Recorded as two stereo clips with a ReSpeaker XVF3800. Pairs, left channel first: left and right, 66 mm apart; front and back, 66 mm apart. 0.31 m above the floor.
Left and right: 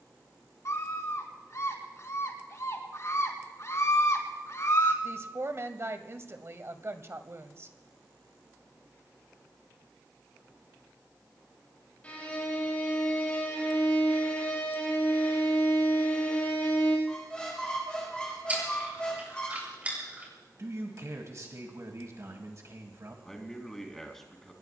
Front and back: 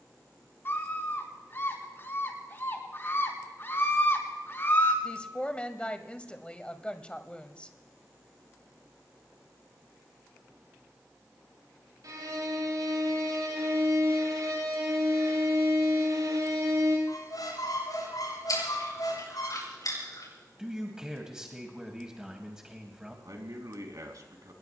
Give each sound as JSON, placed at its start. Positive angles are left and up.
{"t": 0.7, "sound": "a scream", "azimuth_deg": 50, "distance_m": 4.0}
{"t": 5.0, "sound": "a woman speaking", "azimuth_deg": -65, "distance_m": 1.3}
{"t": 12.0, "sound": "a violin", "azimuth_deg": 160, "distance_m": 7.0}
{"t": 17.1, "sound": "a squeak", "azimuth_deg": 10, "distance_m": 10.0}
{"t": 18.5, "sound": "chewing", "azimuth_deg": -20, "distance_m": 7.0}
{"t": 20.6, "sound": "a man speaking", "azimuth_deg": -105, "distance_m": 2.0}
{"t": 23.2, "sound": "a man speaking", "azimuth_deg": 175, "distance_m": 3.5}